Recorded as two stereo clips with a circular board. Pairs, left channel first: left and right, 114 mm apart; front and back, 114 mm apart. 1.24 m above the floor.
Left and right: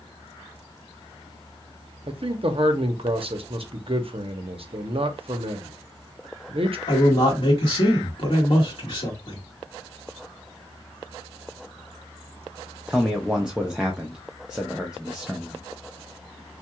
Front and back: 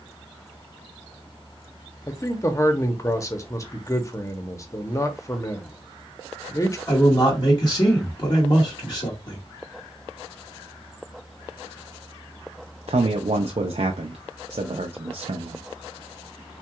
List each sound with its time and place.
2.1 s a man speaking: 60° right, 0.8 m
6.9 s a man speaking: 45° left, 1.7 m
12.9 s a man speaking: 170° right, 0.5 m